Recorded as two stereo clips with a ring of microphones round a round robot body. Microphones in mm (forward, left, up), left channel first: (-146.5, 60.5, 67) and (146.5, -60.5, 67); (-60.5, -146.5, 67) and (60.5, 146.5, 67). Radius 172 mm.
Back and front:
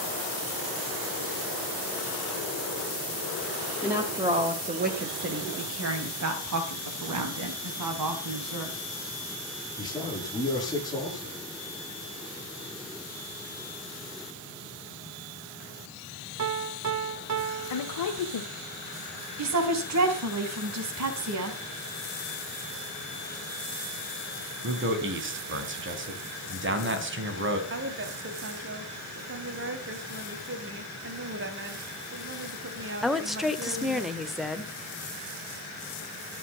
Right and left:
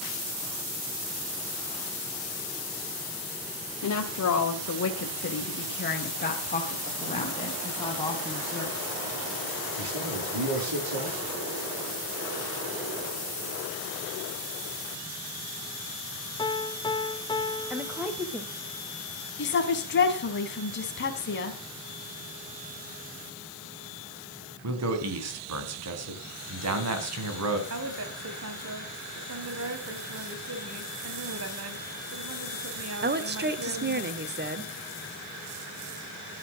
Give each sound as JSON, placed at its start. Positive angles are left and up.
{"t": 3.8, "sound": "a woman speaking", "azimuth_deg": -105, "distance_m": 2.0}
{"t": 9.8, "sound": "a man speaking", "azimuth_deg": 80, "distance_m": 9.5}
{"t": 16.4, "sound": "a piano", "azimuth_deg": -40, "distance_m": 1.8}
{"t": 17.7, "sound": "a woman speaking", "azimuth_deg": 155, "distance_m": 1.6}
{"t": 19.4, "sound": "a woman speaking", "azimuth_deg": -60, "distance_m": 3.5}
{"t": 24.6, "sound": "a man speaking", "azimuth_deg": 30, "distance_m": 3.5}
{"t": 27.7, "sound": "a woman speaking", "azimuth_deg": 25, "distance_m": 2.5}
{"t": 33.0, "sound": "a woman speaking", "azimuth_deg": 65, "distance_m": 1.6}